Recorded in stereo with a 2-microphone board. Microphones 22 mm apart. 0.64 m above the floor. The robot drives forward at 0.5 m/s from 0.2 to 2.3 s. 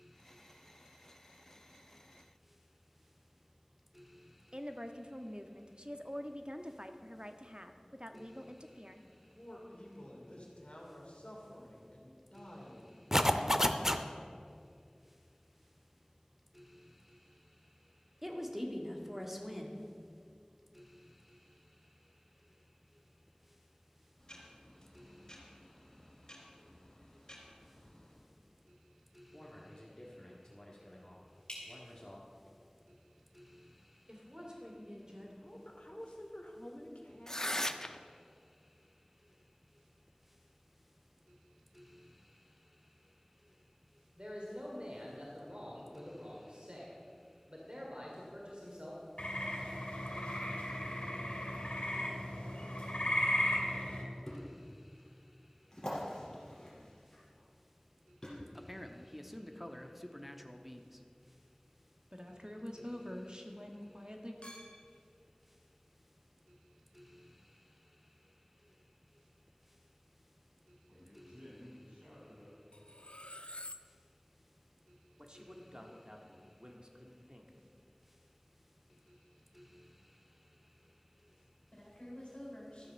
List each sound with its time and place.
4.5 s a woman speaking: 45° right (ahead or behind), 0.8 m
9.2 s a man speaking: 60° left (ahead or behind), 2.5 m
13.1 s a zipper: 20° right (ahead or behind), 0.6 m
18.2 s a woman speaking: 15° right (ahead or behind), 1.5 m
24.2 s ticking: 35° left (ahead or behind), 3 m
29.3 s a man speaking: 35° left (ahead or behind), 1.6 m
31.5 s dripping: 45° left (ahead or behind), 3.5 m
34.1 s a woman speaking: 35° right (ahead or behind), 2.5 m
35.4 s a woman speaking: 65° left (ahead or behind), 1.8 m
37.3 s tearing paper: 25° left (ahead or behind), 0.5 m
44.2 s a man speaking: 50° right (ahead or behind), 1.9 m
49.2 s a bird: 70° left (ahead or behind), 3 m
54.3 s a thud: 20° left (ahead or behind), 4 m
58.5 s a man speaking: 10° right (ahead or behind), 0.8 m
62.1 s a woman speaking: 40° right (ahead or behind), 1.3 m
64.4 s a clink: 50° left (ahead or behind), 1.8 m
70.9 s a man speaking: 65° right (ahead or behind), 4.5 m
72.7 s cutlery clinking: 55° left (ahead or behind), 0.5 m
75.2 s a man speaking: 40° right (ahead or behind), 1.4 m
81.7 s a woman speaking: 55° left (ahead or behind), 4 m